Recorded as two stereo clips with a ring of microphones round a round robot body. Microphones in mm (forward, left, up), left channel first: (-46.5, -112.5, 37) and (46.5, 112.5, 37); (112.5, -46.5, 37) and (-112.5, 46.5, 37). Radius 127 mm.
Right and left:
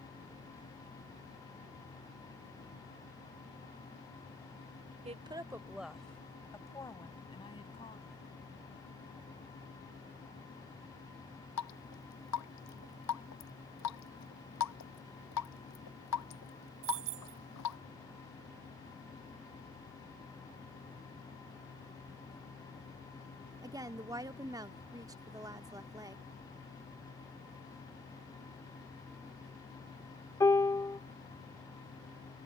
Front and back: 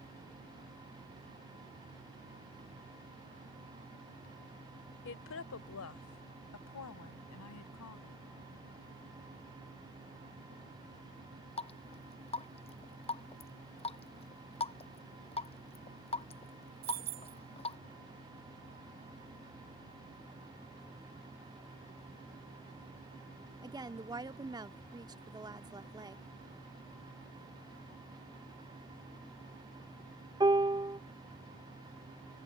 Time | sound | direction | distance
5.0 | a woman speaking | 5° left | ?
11.6 | dripping | 90° right | ?
16.8 | keys jangling | 105° left | ?
23.6 | a woman speaking | 115° left | ?
30.4 | a piano | 165° right | ?